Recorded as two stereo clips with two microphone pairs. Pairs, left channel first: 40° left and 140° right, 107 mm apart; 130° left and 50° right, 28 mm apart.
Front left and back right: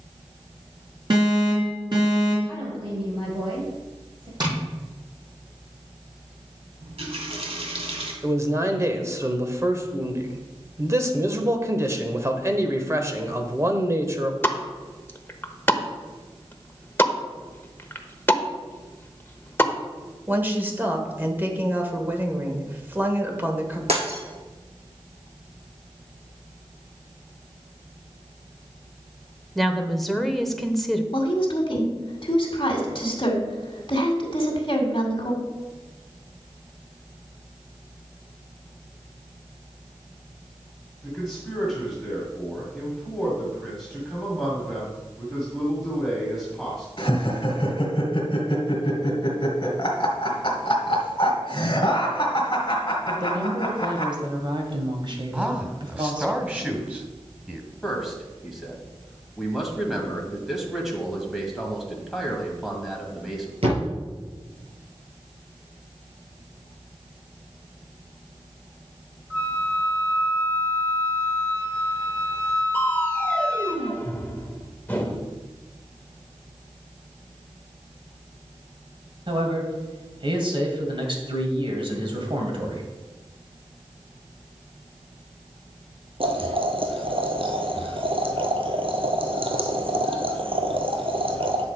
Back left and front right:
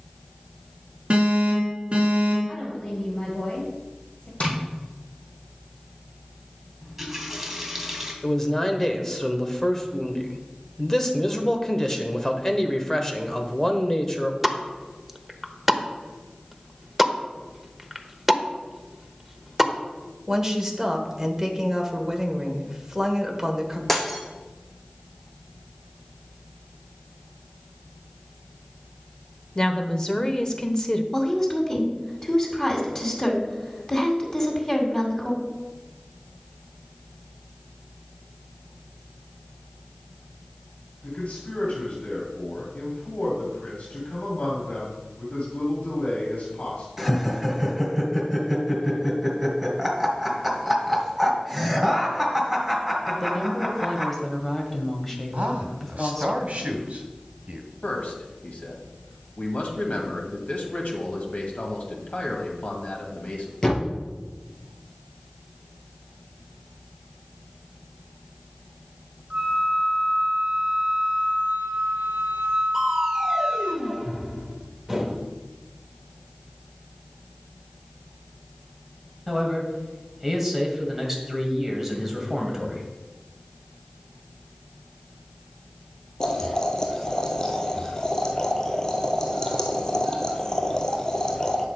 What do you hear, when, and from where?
1.1 s an alarm: 100° right, 3 m
2.5 s a woman speaking: 175° right, 5 m
4.4 s tapping: 175° left, 4.5 m
6.8 s a running tap: 135° right, 1.7 m
8.2 s a man speaking: 175° right, 1.1 m
14.4 s a pop: 20° left, 0.9 m
20.3 s a woman speaking: 100° right, 1.3 m
23.9 s breaking glass: 150° right, 2 m
29.6 s a woman speaking: 130° left, 0.9 m
31.1 s a woman speaking: 65° left, 2 m
41.0 s a man speaking: 130° left, 2.5 m
47.0 s laughter: 30° left, 1.7 m
53.1 s a woman speaking: 160° right, 1.8 m
55.3 s a man speaking: 65° right, 2.5 m
57.8 s a man speaking: 135° left, 2 m
63.6 s a thud: 165° right, 3.5 m
69.3 s a flute: 80° right, 1.8 m
72.7 s crushing: 10° left, 1.2 m
79.3 s a man speaking: 135° right, 2 m
86.2 s boiling: 170° right, 1.4 m